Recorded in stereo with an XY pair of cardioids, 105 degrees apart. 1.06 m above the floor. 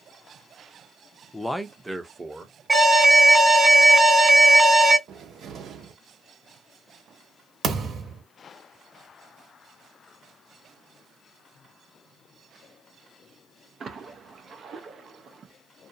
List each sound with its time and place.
1.3 s a man speaking: 20° left, 0.6 m; by 2.6 s 25° right, 1.2 m
2.7 s an alarm: 15° right, 1.3 m
5.1 s a cupboard door: 65° right, 0.9 m
7.6 s a thud: 60° right, 1.1 m
13.8 s a splash: 45° right, 0.6 m